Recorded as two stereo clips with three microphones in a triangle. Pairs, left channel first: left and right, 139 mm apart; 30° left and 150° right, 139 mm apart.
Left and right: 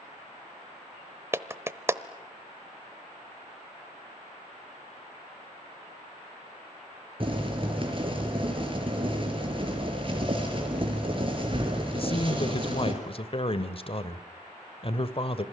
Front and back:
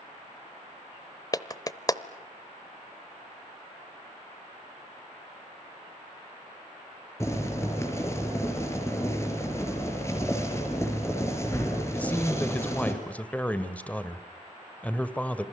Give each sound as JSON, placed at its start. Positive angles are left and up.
{"t": 1.3, "sound": "a clap", "azimuth_deg": -25, "distance_m": 0.8}
{"t": 7.2, "sound": "boiling", "azimuth_deg": -40, "distance_m": 4.5}
{"t": 11.9, "sound": "a man speaking", "azimuth_deg": 105, "distance_m": 1.5}